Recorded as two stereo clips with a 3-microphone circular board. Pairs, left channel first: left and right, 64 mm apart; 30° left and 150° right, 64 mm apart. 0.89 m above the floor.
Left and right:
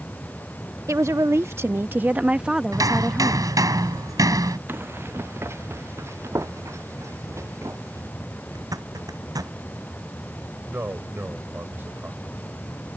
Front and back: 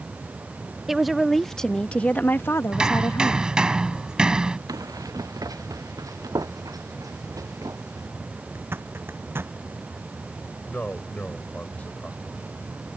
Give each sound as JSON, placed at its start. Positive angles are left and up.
{"t": 0.9, "sound": "a woman speaking", "azimuth_deg": -65}
{"t": 2.7, "sound": "hammering", "azimuth_deg": -75}
{"t": 4.7, "sound": "running footsteps", "azimuth_deg": -140}
{"t": 8.6, "sound": "a zipper", "azimuth_deg": -100}
{"t": 10.7, "sound": "a man speaking", "azimuth_deg": -40}